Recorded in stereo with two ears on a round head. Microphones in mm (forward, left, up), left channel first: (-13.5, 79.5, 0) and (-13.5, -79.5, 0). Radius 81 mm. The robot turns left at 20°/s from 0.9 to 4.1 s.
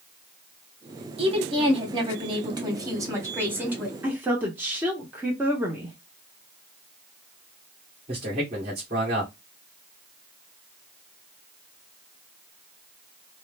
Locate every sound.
1.2 s a woman speaking: 115° right, 1.3 m; by 3.9 s 170° right, 1.3 m
4.0 s a woman speaking: 10° right (ahead or behind), 0.9 m
8.1 s a man speaking: 35° right (ahead or behind), 1.5 m